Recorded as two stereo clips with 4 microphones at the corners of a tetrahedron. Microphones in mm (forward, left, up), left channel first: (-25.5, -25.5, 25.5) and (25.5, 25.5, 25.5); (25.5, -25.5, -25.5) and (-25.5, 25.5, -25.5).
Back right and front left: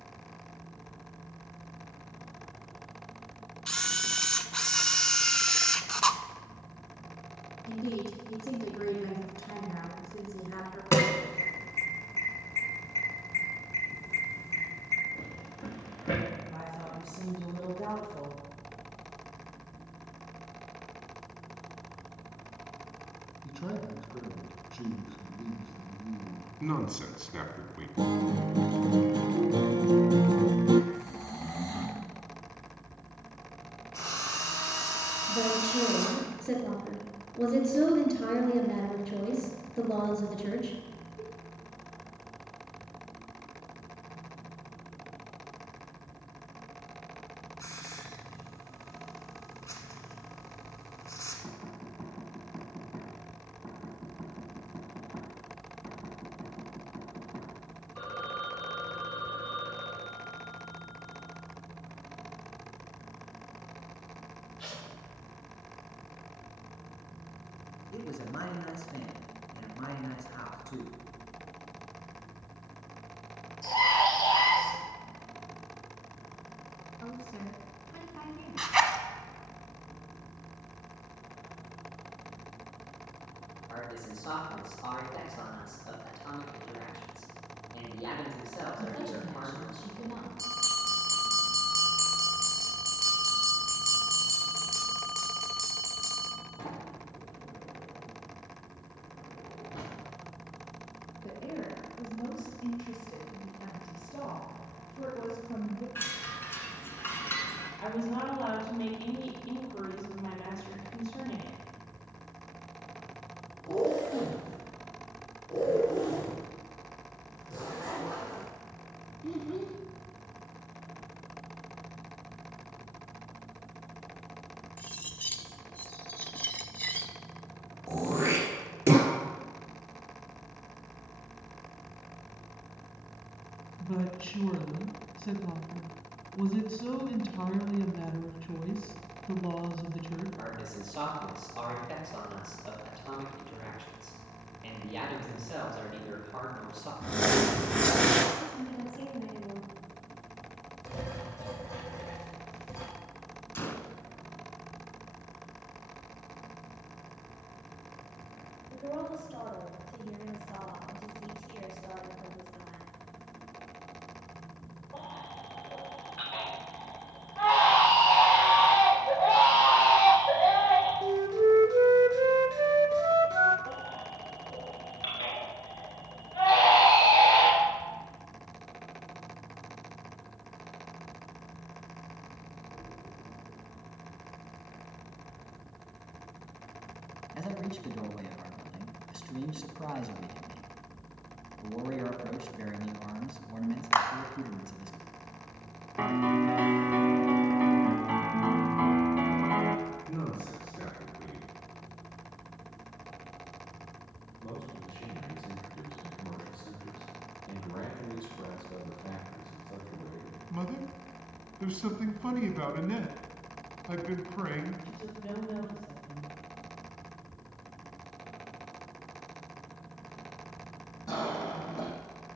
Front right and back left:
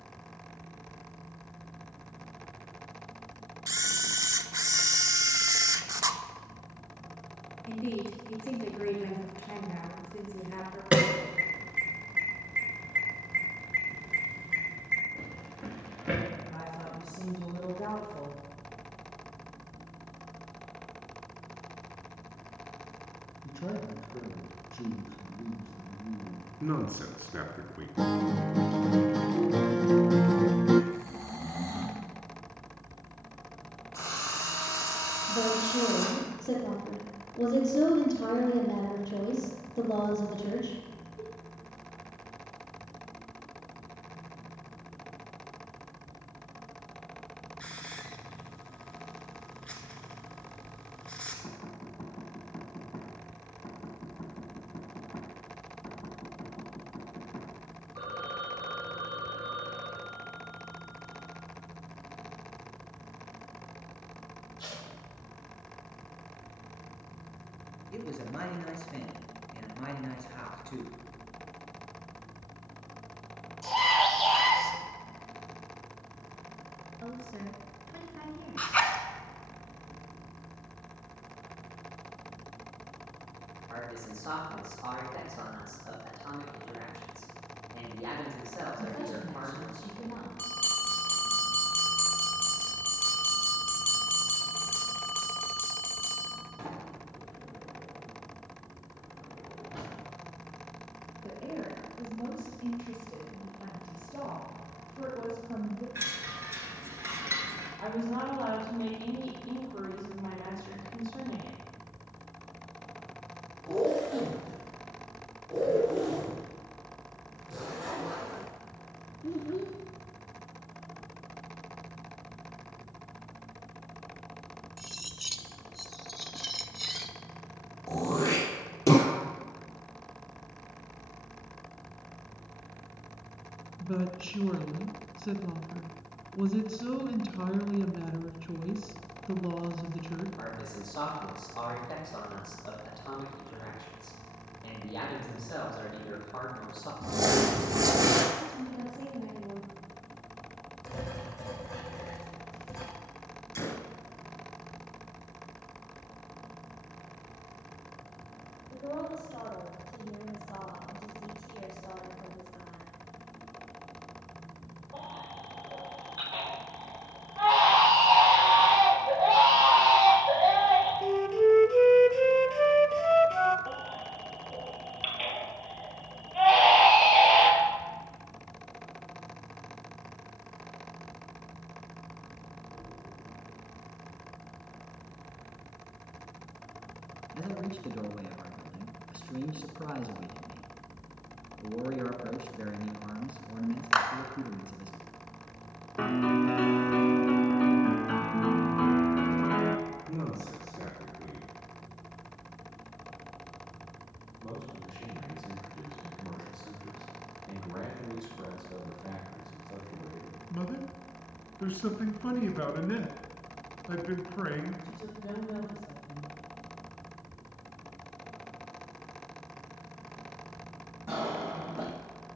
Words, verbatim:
Indeed, it seems a great length of time now since he had her proposal. I thought you seemed a little doubtful. He tried to explain to choose and leave from the moon. Nonsense, snapped the Queen. Very true, said Lockhart. Was it so entirely a matter of choice, the laws of the Church? It was a mighty nice family, and a mighty nice house, too. Oh, sir, twenty-five years. Argus and Sophos are effects on us of atomic interactions, and the atoms themselves are either particles. She cannot. Most interested in the empty stall, for it was from I was not allowed to make any inquiries of my master concerning it. Mm-hmm. But surely, said Lockhart, was it so entirely a matter of choice, the laws of the Church? Argus and Sophos are effects on us of atomic interactions, and the atoms themselves are neither hard nor soft. There's something else in the manual. The girl was startled to hear him sob and to see tears starting from his eyes. As I reached the doorway of our building, a strange surprise awaited me. A warrior approached bearing the arms, ornaments, and full accoutrements of his Nonsense, snapped the Queen. Most of the machinery is introduced in commercial centers and gradually spreads to other factories in circular Italy. Mother, there's something funny about Annette. I've been praying. She took no notice of him.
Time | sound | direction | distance
3.7 | a camera shutter | 145° left | 0.5 m
7.7 | a woman speaking | 100° right | 3 m
10.9 | an alarm | 160° right | 1.9 m
15.2 | a drawer | 150° right | 6 m
16.5 | a woman speaking | 70° right | 4.5 m
23.4 | a man speaking | 40° right | 2 m
26.6 | a man speaking | 115° left | 1.3 m
28.0 | a guitar | 50° left | 0.8 m
30.9 | snoring | straight behind | 5 m
33.9 | a drill | 90° right | 3.5 m
35.3 | a woman speaking | 55° right | 3.5 m
41.2 | a cowbell | 80° right | 2.5 m
47.6 | a hiss | 115° right | 1.7 m
51.4 | knocking | 40° right | 6.5 m
58.0 | a phone ringing | 160° left | 3.5 m
64.6 | tape being pulled | 50° right | 6.5 m
67.9 | a man speaking | 120° right | 2.5 m
73.6 | a scream | 135° right | 3.5 m
77.0 | a woman speaking | straight behind | 2 m
78.6 | a zipper | 20° right | 1.3 m
83.7 | a man speaking | 175° right | 5 m
88.8 | a woman speaking | 55° right | 6.5 m
90.4 | a bell | 10° left | 3 m
96.6 | a sliding door | 145° right | 6 m
101.2 | a woman speaking | 165° right | 4.5 m
106.0 | a chime | 175° left | 1.9 m
107.8 | a woman speaking | 175° left | 4 m
113.7 | a zipper | 145° right | 5 m
119.2 | a child speaking | 55° right | 0.8 m
124.8 | cutlery clinking | 140° right | 0.7 m
127.9 | throat clearing | 5° right | 3 m
133.8 | a woman speaking | 165° right | 1.2 m
140.4 | a man speaking | 40° right | 5 m
147.0 | crumpling | 150° left | 1.9 m
148.3 | a woman speaking | 165° left | 5 m
150.8 | writing | 85° right | 4.5 m
153.6 | a gunshot | 85° right | 0.9 m
158.7 | a woman speaking | 40° right | 4 m
164.9 | a baby crying | 170° left | 5.5 m
171.0 | a flute | 40° left | 0.7 m
173.7 | a baby crying | 140° right | 3 m
182.7 | a splash | 20° right | 5 m
187.3 | a man speaking | 105° left | 1.1 m
193.9 | a clap | 120° right | 1.1 m
196.0 | a piano | 10° left | 1.1 m
200.1 | a man speaking | 170° left | 2.5 m
204.4 | a man speaking | 145° right | 5 m
210.5 | a man speaking | 10° right | 1.2 m
214.8 | a woman speaking | 65° right | 4.5 m
221.1 | a cough | 165° right | 6.5 m